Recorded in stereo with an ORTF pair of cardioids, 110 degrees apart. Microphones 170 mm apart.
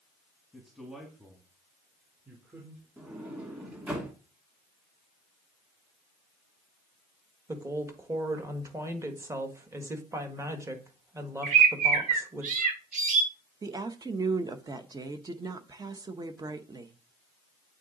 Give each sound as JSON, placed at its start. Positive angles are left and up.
{"t": 0.5, "sound": "a man speaking", "azimuth_deg": 0, "distance_m": 1.4}
{"t": 3.0, "sound": "a sliding door", "azimuth_deg": -10, "distance_m": 2.5}
{"t": 7.5, "sound": "a woman speaking", "azimuth_deg": -20, "distance_m": 1.5}
{"t": 11.4, "sound": "a bird", "azimuth_deg": -50, "distance_m": 1.5}
{"t": 13.6, "sound": "a woman speaking", "azimuth_deg": -25, "distance_m": 0.8}